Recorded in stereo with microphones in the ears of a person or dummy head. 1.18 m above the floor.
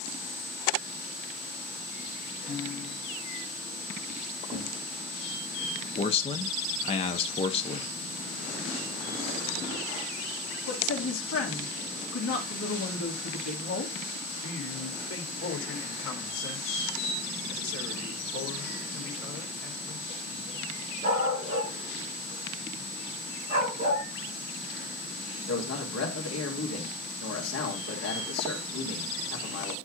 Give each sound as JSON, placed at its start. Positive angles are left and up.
{"t": 2.5, "sound": "a piano", "side_deg": 75, "distance_m": 3.0}
{"t": 4.5, "sound": "a thud", "side_deg": -30, "distance_m": 5.5}
{"t": 6.0, "sound": "a man speaking", "side_deg": 25, "distance_m": 0.6}
{"t": 10.7, "sound": "a woman speaking", "side_deg": 80, "distance_m": 1.8}
{"t": 14.4, "sound": "a man speaking", "side_deg": 80, "distance_m": 3.0}
{"t": 21.0, "sound": "a dog barking", "side_deg": -45, "distance_m": 5.5}
{"t": 25.5, "sound": "a man speaking", "side_deg": 80, "distance_m": 2.0}